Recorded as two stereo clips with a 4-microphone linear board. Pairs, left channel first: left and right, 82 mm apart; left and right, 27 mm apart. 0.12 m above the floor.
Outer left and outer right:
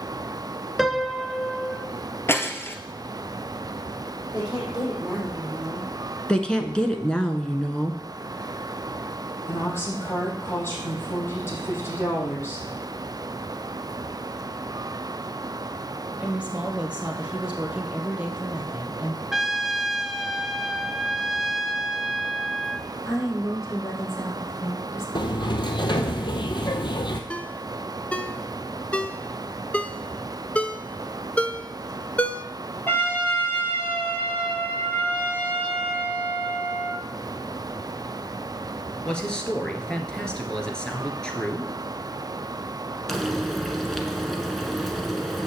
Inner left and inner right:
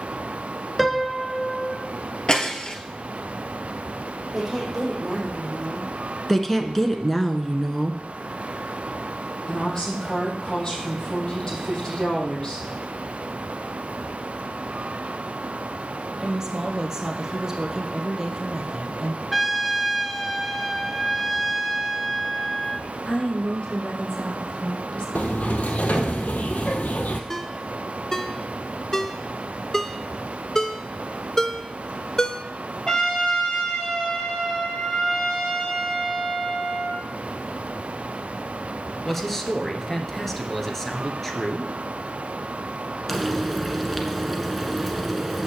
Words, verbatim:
They can't get it now, you know. They can't get it now, you know. An oxen cart costs from forty to fifty dollars. Henry Smallwood saw that he was working every day for nothing, and I am going to reconcile with Was his story, fantastical as it sounded, true?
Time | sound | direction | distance
0.8 | a piano | 5° right (ahead or behind) | 0.7 m
2.3 | breaking glass | 30° left (ahead or behind) | 1.2 m
4.3 | a woman speaking | 5° right (ahead or behind) | 5.5 m
6.3 | a woman speaking | 10° left (ahead or behind) | 1.1 m
9.5 | a woman speaking | 30° left (ahead or behind) | 5 m
16.2 | a woman speaking | 15° right (ahead or behind) | 2.5 m
19.3 | a trumpet | centre (ahead or behind) | 0.7 m
23.1 | a woman speaking | 40° left (ahead or behind) | 3.5 m
25.1 | a sliding door | 70° left (ahead or behind) | 1.5 m
27.3 | a ringtone | 15° left (ahead or behind) | 0.6 m
32.9 | a trumpet | 25° left (ahead or behind) | 2 m
39.0 | a man speaking | 10° left (ahead or behind) | 1.8 m
43.1 | frying | 5° left (ahead or behind) | 1.2 m